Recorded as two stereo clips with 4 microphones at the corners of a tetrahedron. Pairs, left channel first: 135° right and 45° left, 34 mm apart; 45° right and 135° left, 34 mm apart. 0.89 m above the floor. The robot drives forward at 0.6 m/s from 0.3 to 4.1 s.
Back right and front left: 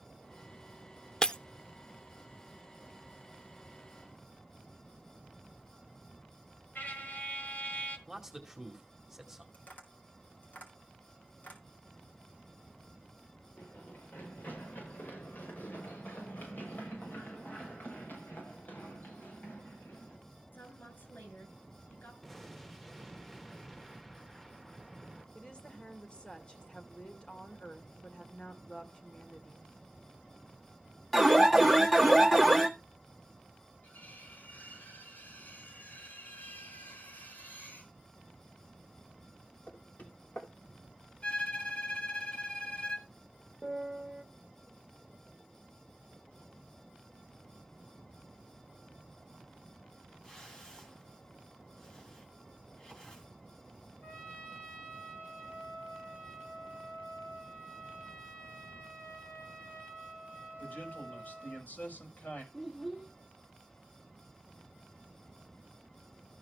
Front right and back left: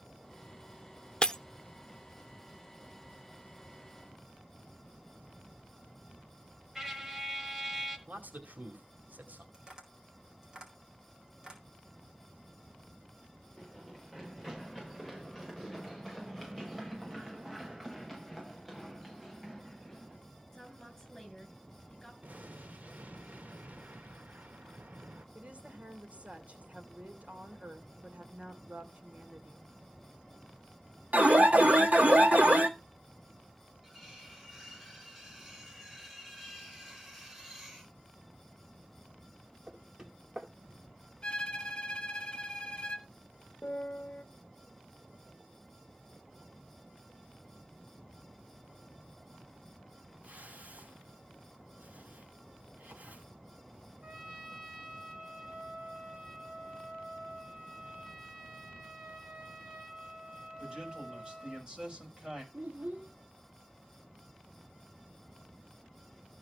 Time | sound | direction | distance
1.2 | breaking glass | 85° right | 0.6 m
6.8 | a trumpet | 150° right | 1.6 m
8.1 | a man speaking | 130° left | 2.5 m
9.5 | tapping | 165° right | 4.5 m
13.6 | running footsteps | 145° right | 6.5 m
20.5 | a woman speaking | 125° right | 5 m
22.2 | an explosion | 140° left | 0.9 m
25.4 | a woman speaking | 170° left | 3 m
31.1 | an alarm | 145° left | 1.8 m
33.8 | cutlery clinking | 145° right | 5 m
39.7 | knocking | 160° right | 2.5 m
41.2 | a violin | 90° right | 1.3 m
43.6 | a piano | 30° right | 0.7 m
50.2 | a whoosh | 160° left | 2.5 m
54.0 | a trumpet | 155° right | 6.5 m
60.6 | a man speaking | 165° right | 5.5 m
62.5 | a child speaking | 145° left | 1.4 m